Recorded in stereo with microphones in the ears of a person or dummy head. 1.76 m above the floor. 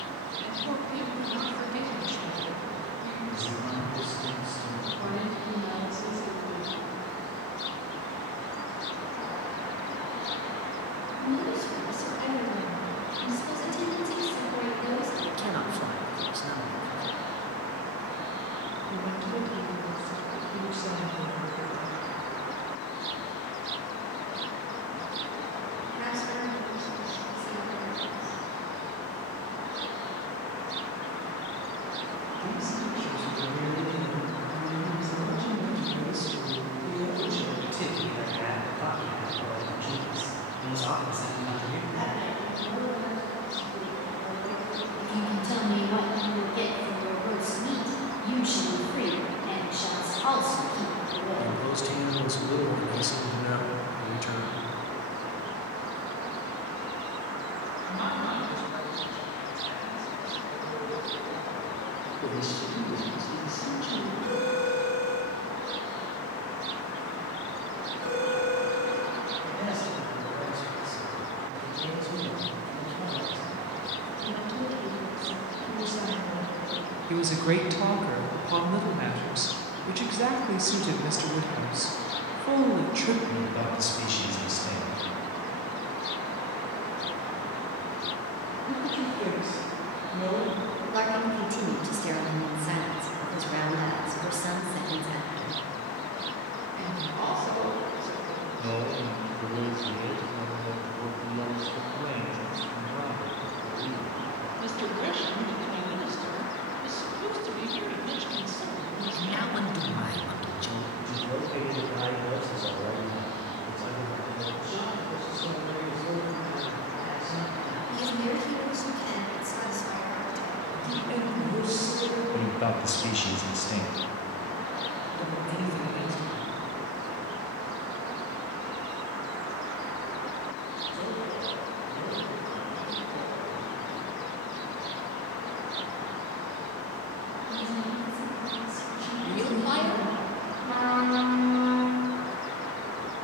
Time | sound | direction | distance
0.4 | a woman speaking | 85° right | 0.9 m
3.3 | a man speaking | 65° right (ahead or behind) | 2.5 m
4.8 | a woman speaking | 50° right (ahead or behind) | 2.5 m
11.2 | a woman speaking | 50° left (ahead or behind) | 2 m
15.3 | a man speaking | 55° right (ahead or behind) | 0.6 m
18.9 | a woman speaking | 30° right (ahead or behind) | 0.6 m
25.9 | a woman speaking | 55° right (ahead or behind) | 2.5 m
32.4 | a woman speaking | 65° right (ahead or behind) | 2 m
37.6 | a man speaking | 10° right (ahead or behind) | 1.4 m
41.9 | a woman speaking | 65° right (ahead or behind) | 2.5 m
45.0 | a woman speaking | 25° left (ahead or behind) | 0.9 m
51.4 | a man speaking | 55° left (ahead or behind) | 0.6 m
57.9 | a woman speaking | 75° right (ahead or behind) | 1.5 m
62.2 | a man speaking | 70° left (ahead or behind) | 2.5 m
64.2 | a phone ringing | 65° right (ahead or behind) | 2.5 m
69.4 | a man speaking | 35° right (ahead or behind) | 1.9 m
74.2 | a woman speaking | 40° right (ahead or behind) | 1.4 m
77.1 | a woman speaking | 45° right (ahead or behind) | 0.5 m
83.3 | a man speaking | 70° left (ahead or behind) | 1.7 m
88.7 | a woman speaking | 5° right (ahead or behind) | 1.2 m
90.9 | a woman speaking | 40° right (ahead or behind) | 0.9 m
96.8 | a woman speaking | 55° right (ahead or behind) | 1.3 m
98.6 | a man speaking | 25° right (ahead or behind) | 0.6 m
104.6 | a woman speaking | 35° right (ahead or behind) | 0.7 m
109.1 | a man speaking | 60° left (ahead or behind) | 0.6 m
111.0 | a man speaking | 25° right (ahead or behind) | 1.0 m
114.5 | a man speaking | 50° right (ahead or behind) | 1.0 m
117.9 | a woman speaking | 85° left | 1.4 m
120.7 | a woman speaking | 40° right (ahead or behind) | 0.9 m
122.3 | a man speaking | 35° left (ahead or behind) | 0.6 m
125.1 | a man speaking | 40° left (ahead or behind) | 1.9 m
130.9 | a man speaking | 75° right (ahead or behind) | 2.5 m
137.5 | a woman speaking | 65° right (ahead or behind) | 2.5 m
139.2 | a woman speaking | 45° left (ahead or behind) | 0.8 m
140.6 | a trumpet | 20° left (ahead or behind) | 3 m